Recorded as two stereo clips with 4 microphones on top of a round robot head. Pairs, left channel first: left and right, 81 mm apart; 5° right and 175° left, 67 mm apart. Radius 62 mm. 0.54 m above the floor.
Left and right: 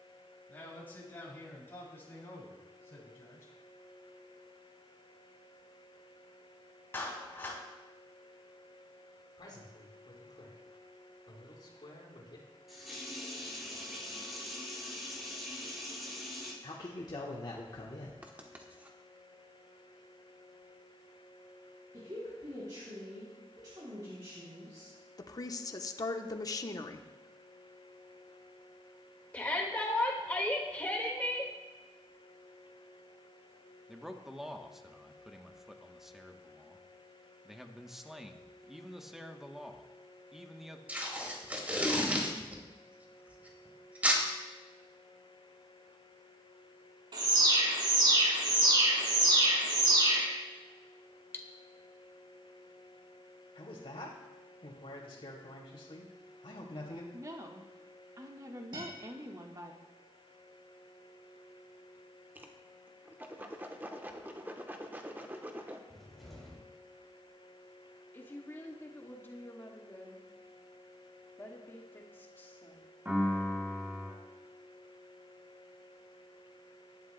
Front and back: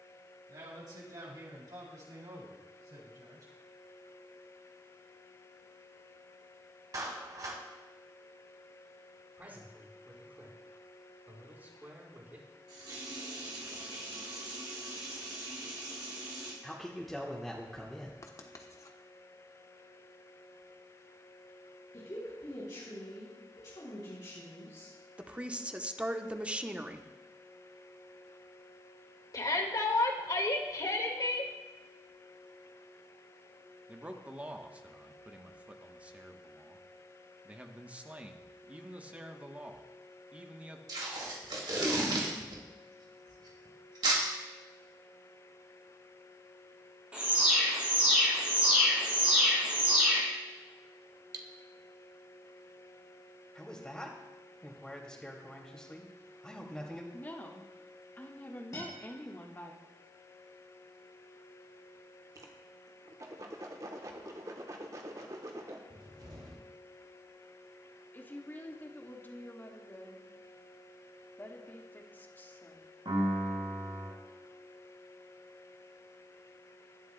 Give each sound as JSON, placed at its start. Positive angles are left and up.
{"t": 0.5, "sound": "a man speaking", "azimuth_deg": 155, "distance_m": 6.5}
{"t": 6.9, "sound": "a clap", "azimuth_deg": 150, "distance_m": 3.0}
{"t": 9.4, "sound": "a man speaking", "azimuth_deg": 115, "distance_m": 4.5}
{"t": 12.7, "sound": "a running tap", "azimuth_deg": -175, "distance_m": 6.5}
{"t": 16.6, "sound": "a man speaking", "azimuth_deg": 85, "distance_m": 1.3}
{"t": 18.2, "sound": "writing", "azimuth_deg": -25, "distance_m": 1.1}
{"t": 21.9, "sound": "a woman speaking", "azimuth_deg": -45, "distance_m": 3.5}
{"t": 25.2, "sound": "a woman speaking", "azimuth_deg": 105, "distance_m": 1.1}
{"t": 29.3, "sound": "a shout", "azimuth_deg": 20, "distance_m": 1.9}
{"t": 33.9, "sound": "a man speaking", "azimuth_deg": -165, "distance_m": 1.0}
{"t": 40.9, "sound": "tape being pulled", "azimuth_deg": -160, "distance_m": 2.5}
{"t": 47.1, "sound": "an alarm", "azimuth_deg": -110, "distance_m": 4.5}
{"t": 51.3, "sound": "cutlery clinking", "azimuth_deg": 150, "distance_m": 1.3}
{"t": 53.5, "sound": "a man speaking", "azimuth_deg": 75, "distance_m": 2.5}
{"t": 57.1, "sound": "a woman speaking", "azimuth_deg": -60, "distance_m": 1.3}
{"t": 58.7, "sound": "a guitar", "azimuth_deg": -60, "distance_m": 6.0}
{"t": 62.4, "sound": "a whoosh", "azimuth_deg": -150, "distance_m": 1.2}
{"t": 65.9, "sound": "a cupboard door", "azimuth_deg": 180, "distance_m": 4.5}
{"t": 68.1, "sound": "a woman speaking", "azimuth_deg": 40, "distance_m": 1.6}
{"t": 73.0, "sound": "a piano", "azimuth_deg": -160, "distance_m": 6.0}